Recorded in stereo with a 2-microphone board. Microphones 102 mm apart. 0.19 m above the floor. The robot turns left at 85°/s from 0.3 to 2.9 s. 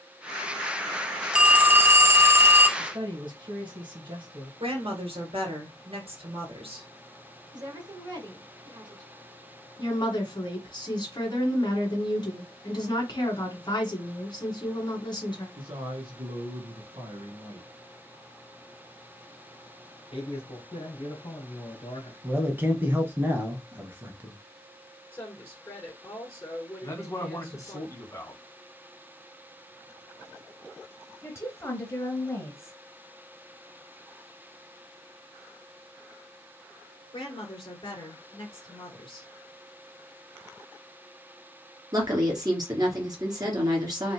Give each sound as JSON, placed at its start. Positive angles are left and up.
{"t": 1.3, "sound": "a phone ringing", "side_deg": -10, "distance_m": 0.6}
{"t": 2.8, "sound": "a man speaking", "side_deg": -45, "distance_m": 2.5}
{"t": 4.6, "sound": "a woman speaking", "side_deg": -65, "distance_m": 2.5}
{"t": 7.5, "sound": "a woman speaking", "side_deg": -40, "distance_m": 1.9}
{"t": 9.8, "sound": "a woman speaking", "side_deg": 45, "distance_m": 2.0}
{"t": 15.6, "sound": "a man speaking", "side_deg": -55, "distance_m": 2.0}
{"t": 20.1, "sound": "a man speaking", "side_deg": 55, "distance_m": 3.0}
{"t": 22.2, "sound": "a man speaking", "side_deg": -20, "distance_m": 1.3}
{"t": 25.1, "sound": "a woman speaking", "side_deg": 25, "distance_m": 3.0}
{"t": 26.8, "sound": "a man speaking", "side_deg": 30, "distance_m": 1.9}
{"t": 31.2, "sound": "a woman speaking", "side_deg": 20, "distance_m": 1.4}
{"t": 37.1, "sound": "a woman speaking", "side_deg": 50, "distance_m": 2.5}
{"t": 41.9, "sound": "a woman speaking", "side_deg": -35, "distance_m": 2.0}